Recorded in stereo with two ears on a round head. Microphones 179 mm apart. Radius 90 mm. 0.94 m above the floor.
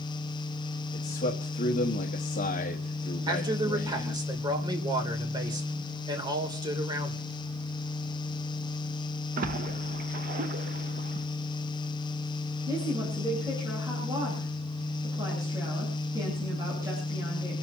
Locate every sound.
0.9 s a man speaking: 40° left (ahead or behind), 1.3 m
3.3 s a man speaking: 20° right (ahead or behind), 3 m
9.4 s a splash: 45° right (ahead or behind), 0.9 m
12.7 s a woman speaking: 20° right (ahead or behind), 9.5 m